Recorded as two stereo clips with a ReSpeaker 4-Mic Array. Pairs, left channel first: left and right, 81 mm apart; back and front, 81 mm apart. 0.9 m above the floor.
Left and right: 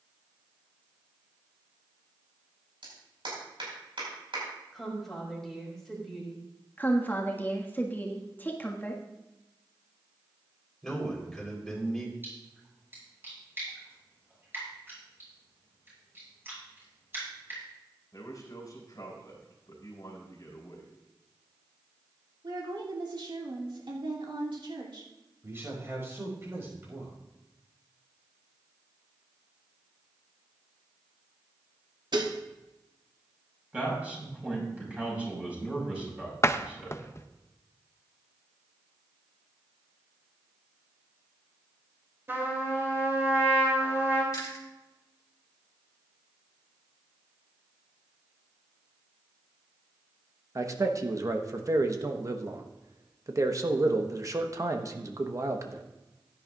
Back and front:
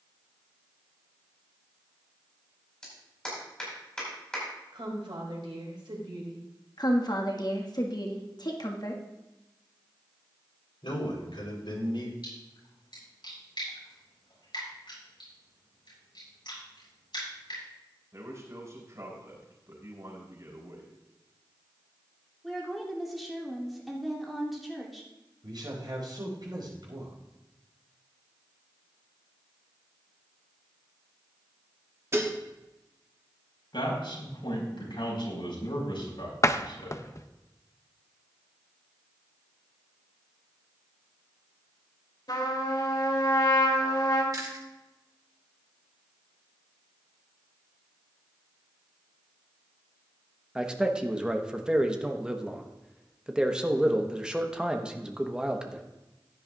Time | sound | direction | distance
2.8 | a clap | 100° right | 5.5 m
4.7 | a woman speaking | 5° left | 4.5 m
6.8 | a woman speaking | 155° left | 1.6 m
10.8 | a man speaking | 175° left | 4 m
12.2 | a splash | 155° right | 6.5 m
18.1 | a man speaking | 50° left | 4.5 m
22.4 | a woman speaking | 90° right | 2.5 m
25.4 | a man speaking | 30° right | 5.5 m
32.1 | dishes clattering | 60° right | 1.0 m
33.7 | a man speaking | 165° right | 5 m
36.4 | a door slam | 140° left | 0.5 m
42.3 | a trumpet | 150° right | 3 m
44.3 | chewing | 45° left | 3 m
50.5 | a man speaking | 75° right | 1.0 m